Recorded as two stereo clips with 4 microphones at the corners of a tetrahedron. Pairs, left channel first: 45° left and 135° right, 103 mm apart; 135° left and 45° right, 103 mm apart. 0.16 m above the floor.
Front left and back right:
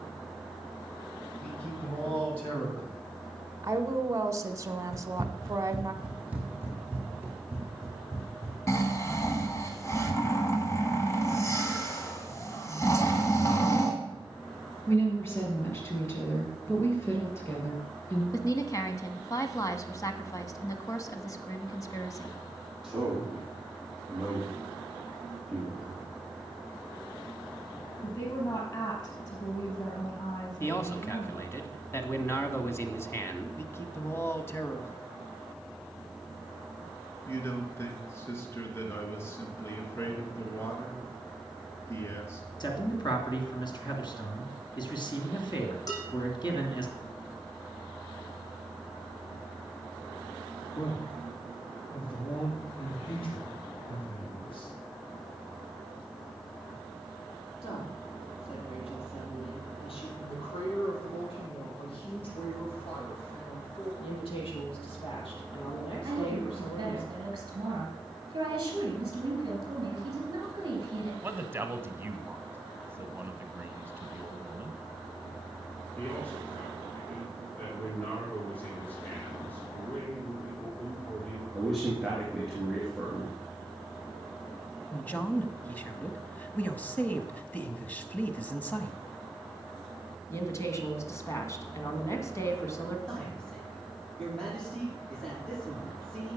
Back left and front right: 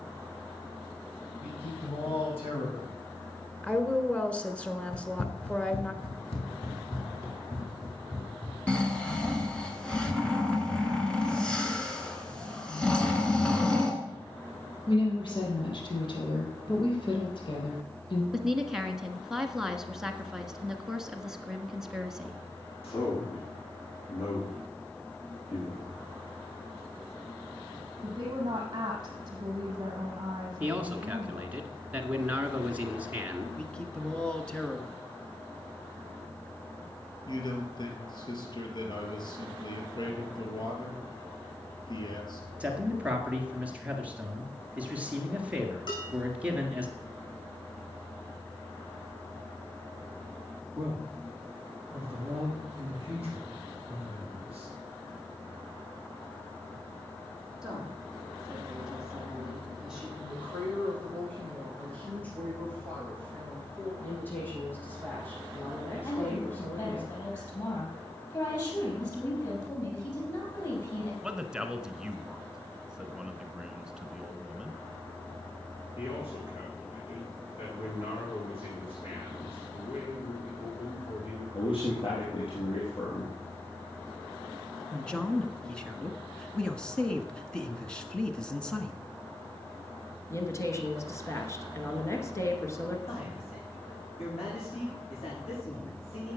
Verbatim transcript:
and keep them all terrible. I will well, said Sir Lancelot, for I have not... We never said much to each other, but we fiddled together. And with Nina Carrington, five lives were sacrificed in the course of this grim conspiracy. So, no, you... But they were not apt to believe their own eyes. He also calculated that when Narva was in his hand, he'd keep them all terrible. You don't think, sister, that I was simply afraid of the water? He asked. Accepting the property for Mister Heatherstone is receiving a favor, were it given as... Well, of the love and hatred of this. Done, said Rachel suddenly. Issued the crater of the molten wall, a huge wave of fire from a full invitation was dispatched, and on the next day, that is FedEx tomorrow. For I assure you, Mister Wingfield told me that he did not believe he had... What the devil do you want? Said one of the grooms to the old woman. He also calculated that when Narva was in his hands, the way would be open for him. I wish emphatically to reaffirm. John, he shouted, we are saved. The English fleet is in sight. The invitation was dispatched, and on the next day, Priscilla... Sire said, Your Majesty is at this moment singing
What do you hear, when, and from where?
1.4 s a man speaking: 120° left, 8 m
3.6 s a woman speaking: 155° right, 1.2 m
4.9 s running footsteps: 100° left, 0.9 m; by 8.6 s 160° left, 5.5 m
8.7 s snoring: 65° left, 1.8 m
14.9 s a woman speaking: 105° left, 4 m
18.3 s a woman speaking: 35° left, 1.2 m
22.8 s a man speaking: 140° left, 8.5 m
28.0 s a woman speaking: straight ahead, 4.5 m
30.6 s a man speaking: 10° left, 1.3 m
33.6 s a man speaking: 70° left, 1.1 m
37.3 s a man speaking: 105° left, 3 m
42.6 s a man speaking: 30° left, 2.5 m
45.9 s dishes clattering: 95° left, 7 m
50.8 s a man speaking: 30° left, 4 m
57.6 s a woman speaking: 40° left, 6 m
60.2 s a woman speaking: 60° left, 6.5 m
64.0 s a woman speaking: 65° left, 6.5 m
66.0 s a woman speaking: straight behind, 3.5 m
71.2 s a man speaking: 115° right, 1.2 m
76.0 s a man speaking: 120° left, 7.5 m
81.5 s a man speaking: 135° left, 3 m
84.9 s a man speaking: 75° left, 1.1 m
90.3 s a woman speaking: 90° left, 2 m
93.1 s a man speaking: 130° left, 8.5 m